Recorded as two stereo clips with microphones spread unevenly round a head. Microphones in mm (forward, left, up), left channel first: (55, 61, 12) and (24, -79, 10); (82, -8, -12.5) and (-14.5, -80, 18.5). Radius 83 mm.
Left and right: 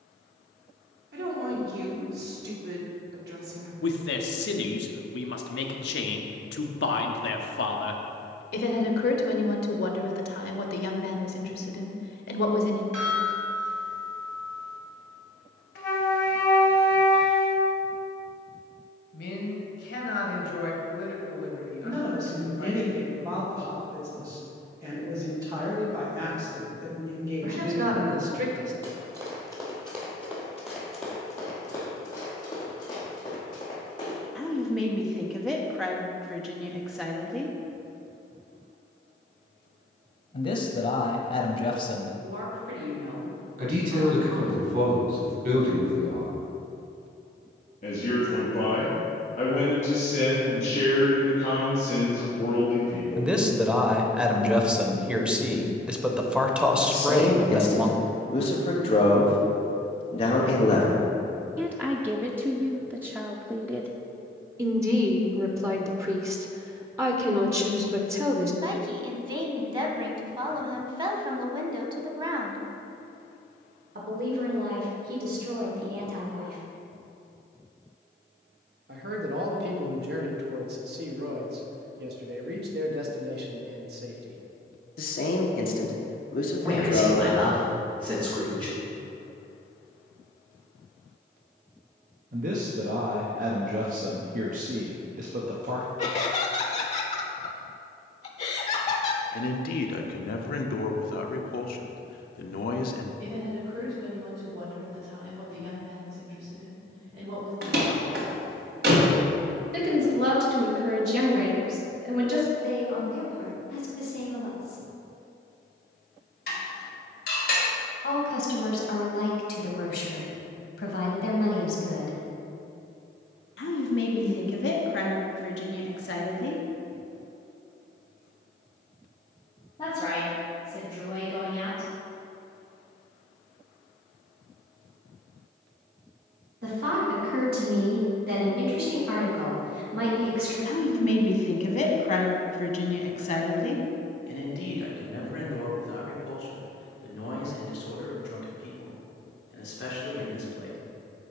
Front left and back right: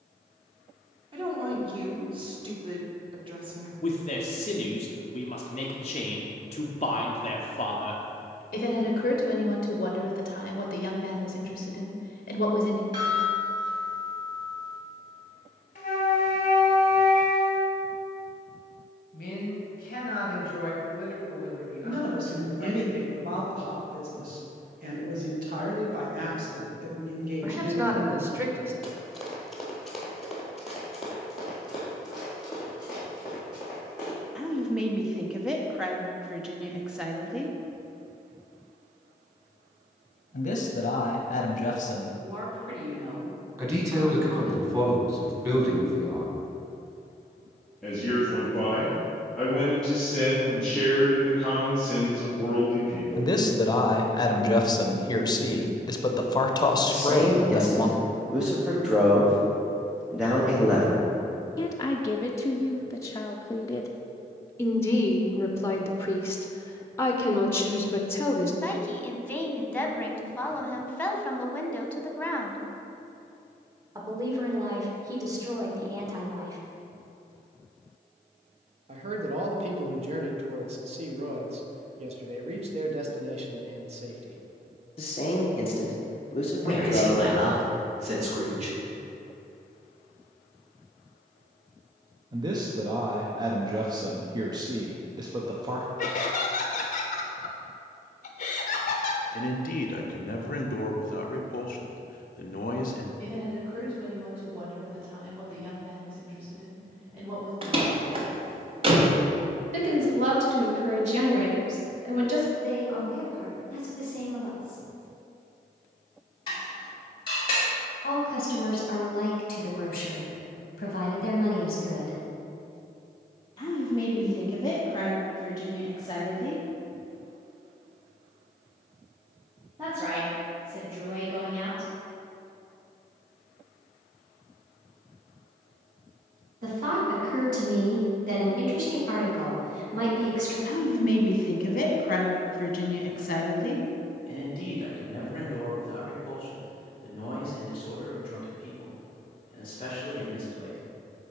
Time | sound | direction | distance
1.1 | a woman speaking | 100° right | 1.8 m
3.8 | a man speaking | 95° left | 0.8 m
8.5 | a woman speaking | 70° left | 1.0 m
12.9 | a chime | 130° right | 2.5 m
15.8 | a flute | 95° left | 1.7 m
19.1 | a man speaking | 80° left | 1.7 m
21.8 | a woman speaking | 175° right | 1.6 m
27.4 | a man speaking | 80° right | 1.2 m
28.8 | running footsteps | 70° right | 2.0 m
34.4 | a woman speaking | 170° left | 0.6 m
40.3 | a man speaking | 35° left | 0.7 m
42.2 | a woman speaking | 100° right | 2.5 m
43.6 | a man speaking | 75° right | 2 m
47.8 | a man speaking | 130° left | 1.2 m
53.1 | a man speaking | 20° right | 0.7 m
56.9 | a man speaking | 135° left | 0.9 m
61.6 | a woman speaking | 30° right | 0.5 m
64.6 | a woman speaking | 40° right | 0.7 m
68.6 | a woman speaking | 50° right | 1.1 m
74.0 | a woman speaking | 90° right | 1.5 m
78.9 | a man speaking | 130° right | 1.0 m
85.0 | a man speaking | 95° left | 0.9 m
86.6 | a man speaking | 170° right | 1.7 m
92.3 | a man speaking | 115° right | 0.7 m
96.0 | laughter | 30° left | 0.5 m
99.3 | a man speaking | 75° left | 0.7 m
103.2 | a woman speaking | 105° right | 2.5 m
107.6 | a door slam | 120° right | 1.0 m
109.7 | a woman speaking | 145° right | 1.7 m
112.6 | a woman speaking | 115° left | 1.9 m
116.5 | dishes clattering | 105° left | 1.5 m
118.0 | a woman speaking | 80° left | 1.8 m
123.6 | a woman speaking | 110° left | 1.0 m
129.8 | a woman speaking | 145° left | 1.3 m
136.6 | a woman speaking | 140° right | 2.5 m
140.7 | a woman speaking | 50° left | 1.1 m
144.3 | a man speaking | 100° left | 1.7 m